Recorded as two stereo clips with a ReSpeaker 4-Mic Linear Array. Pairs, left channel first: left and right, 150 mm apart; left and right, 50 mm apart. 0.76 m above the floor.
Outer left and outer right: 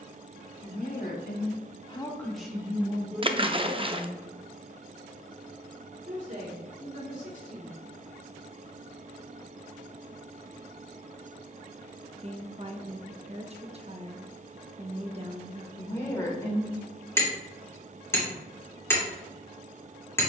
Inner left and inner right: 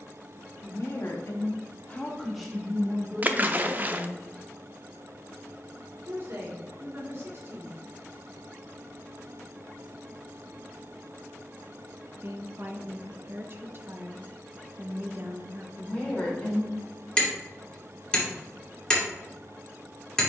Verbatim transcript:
Where and how could she be more brave than Tuesday, November sixteenth? Jane quietly prepared to retire and lay down to her. Where and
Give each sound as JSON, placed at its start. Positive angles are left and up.
{"t": 0.6, "sound": "a woman speaking", "side_deg": 65, "distance_m": 1.9}
{"t": 3.2, "sound": "a splash", "side_deg": -35, "distance_m": 0.5}
{"t": 6.1, "sound": "a woman speaking", "side_deg": -50, "distance_m": 2.5}
{"t": 12.2, "sound": "a woman speaking", "side_deg": -40, "distance_m": 0.8}
{"t": 15.8, "sound": "a woman speaking", "side_deg": 20, "distance_m": 3.0}
{"t": 17.2, "sound": "hammering", "side_deg": 15, "distance_m": 2.0}